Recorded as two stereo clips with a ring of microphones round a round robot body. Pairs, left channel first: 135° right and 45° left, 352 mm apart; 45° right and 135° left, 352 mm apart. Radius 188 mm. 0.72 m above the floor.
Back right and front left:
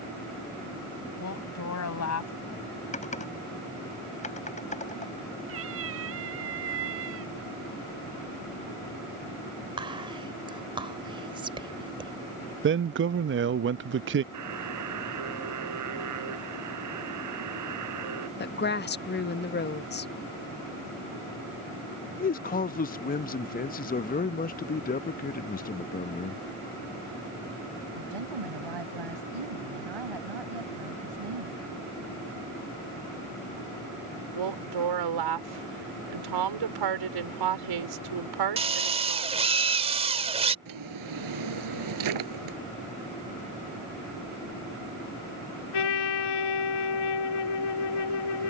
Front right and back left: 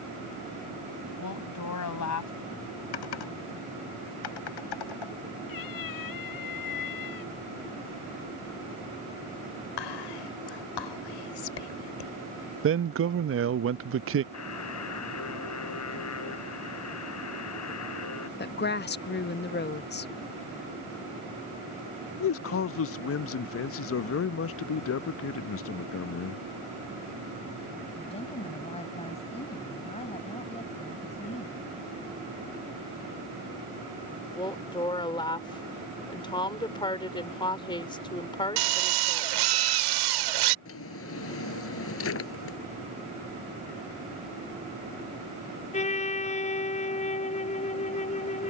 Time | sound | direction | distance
1.2 | a woman speaking | 90° right | ?
2.9 | typing on a keyboard | 65° right | ?
5.5 | a cat meowing | 10° right | ?
9.8 | whispering | 30° right | ?
12.6 | a man speaking | 95° left | ?
14.3 | a buzzer | 5° left | ?
18.4 | a woman speaking | 90° right | ?
22.2 | a man speaking | 80° right | ?
27.9 | a woman speaking | 30° left | ?
34.4 | a woman speaking | 30° left | ?
38.6 | a drill | 120° left | ?
40.6 | a drawer | 10° left | ?
45.7 | a trumpet | 115° right | ?